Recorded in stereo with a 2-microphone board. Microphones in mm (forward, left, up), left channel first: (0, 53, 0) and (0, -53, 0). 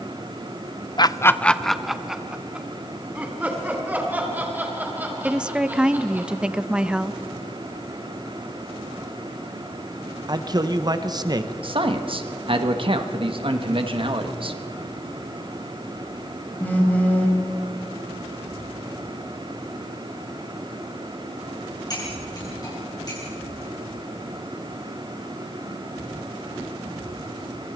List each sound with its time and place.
1.0 s laughter: 45° left (ahead or behind), 0.5 m; by 6.2 s 20° right (ahead or behind), 6.5 m
5.2 s a woman speaking: 10° right (ahead or behind), 0.8 m
10.3 s a man speaking: 40° right (ahead or behind), 0.9 m
11.6 s a man speaking: 55° right (ahead or behind), 1.6 m
16.6 s a phone buzzing: 15° left (ahead or behind), 3 m
21.9 s cutlery clinking: 35° left (ahead or behind), 8 m